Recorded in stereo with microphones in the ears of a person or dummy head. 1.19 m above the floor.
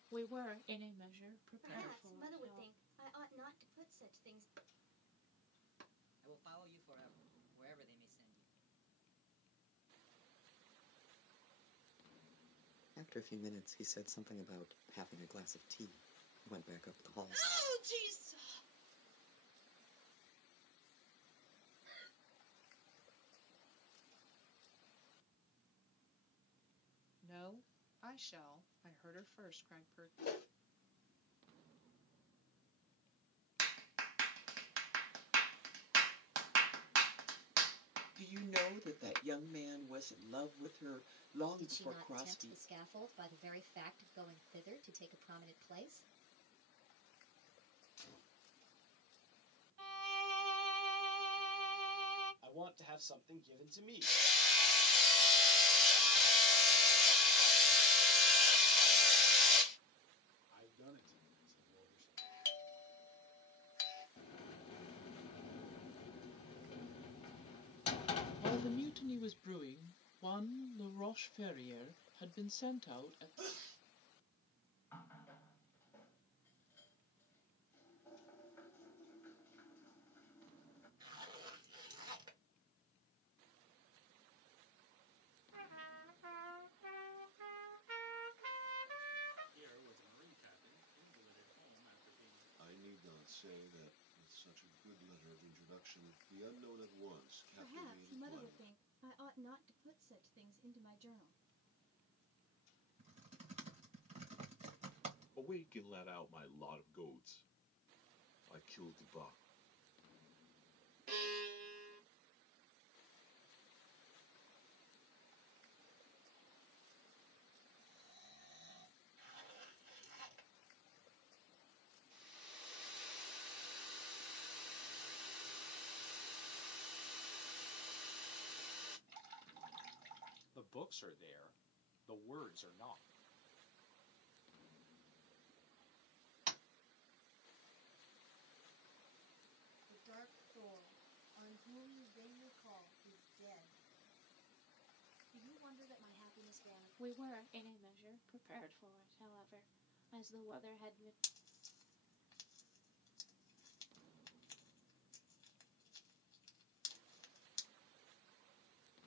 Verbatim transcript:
We were, in a measure, prepared Perhaps for Mother would think I ought not to put such things. I will follow you forever, wherever they may send you. After a few minutes, he said something about having a glass of tea. He went back up the hall. Oh, jeez! No, I shall. I heard her first, cried Perky. Do you know that that young man was in love with her long Did before Crosby... Did she not tempt the scaffold by the very fact of going thither to take a prominent place? I want to have something given to me. I've done it, said Walters. While the mutiny was brewing, one La Roche-Ferrier had been sent out at... say that with such a good letter of introduction, the unknown at once captivated Perhaps Mother my... would think I ought not to put such things into my journal. Awake and let out my lot of goats. I killed the buck. The books are there, the words are not. The dark Thor, on whom you vainly call, is dead. Do you wonder that my happiness vanished? We were, in a measure, prepared for it, however, as the weather had been...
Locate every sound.
0.1 s a woman speaking: 10° left (ahead or behind), 0.6 m; by 2.6 s 65° right (ahead or behind), 1.3 m
1.6 s a woman speaking: 60° right (ahead or behind), 1.1 m
4.6 s chopping: 50° right (ahead or behind), 0.8 m
6.2 s a man speaking: 60° right (ahead or behind), 1.0 m
13.0 s a man speaking: 15° left (ahead or behind), 0.6 m
17.2 s a shout: 55° right (ahead or behind), 0.9 m
21.8 s breathing: 55° right (ahead or behind), 1.7 m
27.2 s a woman speaking: centre (ahead or behind), 0.5 m
30.2 s a whoosh: 45° left (ahead or behind), 0.8 m
33.6 s a clap: 65° right (ahead or behind), 0.7 m
38.2 s a woman speaking: 55° right (ahead or behind), 1.4 m
41.6 s a woman speaking: 50° right (ahead or behind), 1.3 m
48.0 s a gunshot: 15° left (ahead or behind), 1.0 m
49.8 s a violin: 60° right (ahead or behind), 1.8 m
52.4 s a man speaking: 25° right (ahead or behind), 1.0 m
54.0 s hammering: 5° left (ahead or behind), 1.0 m
60.5 s a man speaking: 75° right (ahead or behind), 1.4 m
62.2 s a doorbell: 15° left (ahead or behind), 0.5 m
64.2 s a sliding door: 35° left (ahead or behind), 0.6 m
68.4 s a woman speaking: 25° left (ahead or behind), 0.8 m
73.4 s a sneeze: 75° right (ahead or behind), 1.0 m
74.9 s a running tap: 10° left (ahead or behind), 0.6 m
81.0 s a zipper: 25° right (ahead or behind), 0.9 m
85.5 s a trumpet: 70° right (ahead or behind), 1.2 m
89.5 s a man speaking: 70° right (ahead or behind), 1.2 m
92.6 s a man speaking: 75° right (ahead or behind), 0.9 m
97.6 s a woman speaking: 55° right (ahead or behind), 1.0 m
103.0 s typing on a keyboard: 30° right (ahead or behind), 0.7 m
105.4 s a man speaking: 10° left (ahead or behind), 0.6 m
111.1 s a violin: 50° right (ahead or behind), 0.9 m
117.8 s snoring: 45° right (ahead or behind), 1.3 m
119.2 s a zipper: 65° right (ahead or behind), 1.5 m
122.1 s a hair dryer: 5° right (ahead or behind), 0.5 m
129.1 s dripping: 55° right (ahead or behind), 1.7 m
130.6 s a man speaking: 25° left (ahead or behind), 0.6 m
136.5 s tapping: 45° right (ahead or behind), 0.9 m
139.9 s a woman speaking: 60° right (ahead or behind), 1.6 m
145.3 s a woman speaking: 65° right (ahead or behind), 1.5 m
147.0 s a woman speaking: centre (ahead or behind), 0.6 m
151.2 s a pop: 20° left (ahead or behind), 0.7 m